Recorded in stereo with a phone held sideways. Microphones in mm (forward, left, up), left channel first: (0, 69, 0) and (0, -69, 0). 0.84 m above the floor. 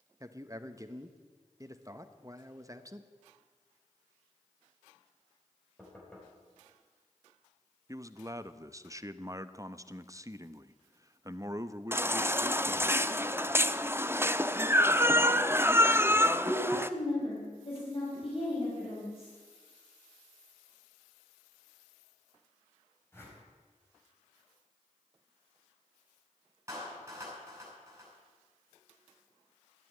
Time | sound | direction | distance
0.2 | a man speaking | 25° right (ahead or behind) | 0.9 m
5.8 | knocking | 10° left (ahead or behind) | 4 m
7.9 | a man speaking | 25° right (ahead or behind) | 0.6 m
11.9 | a baby crying | 15° right (ahead or behind) | 0.6 m
16.4 | a woman speaking | 40° left (ahead or behind) | 4.5 m
23.1 | a whoosh | 15° left (ahead or behind) | 4.5 m
26.7 | a clap | 20° right (ahead or behind) | 5.5 m